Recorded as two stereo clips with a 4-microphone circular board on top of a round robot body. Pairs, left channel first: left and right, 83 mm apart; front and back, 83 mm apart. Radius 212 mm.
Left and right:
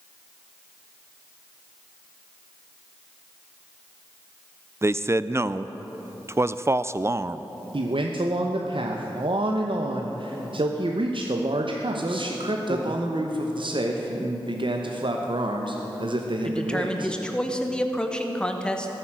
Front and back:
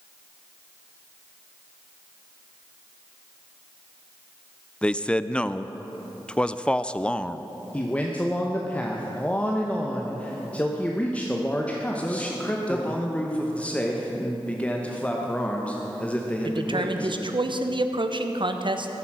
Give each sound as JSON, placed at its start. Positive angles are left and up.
{"t": 4.8, "sound": "a man speaking", "azimuth_deg": -70, "distance_m": 0.6}
{"t": 7.7, "sound": "a man speaking", "azimuth_deg": -75, "distance_m": 1.1}
{"t": 11.9, "sound": "a man speaking", "azimuth_deg": -75, "distance_m": 1.3}
{"t": 16.4, "sound": "a man speaking", "azimuth_deg": 170, "distance_m": 1.3}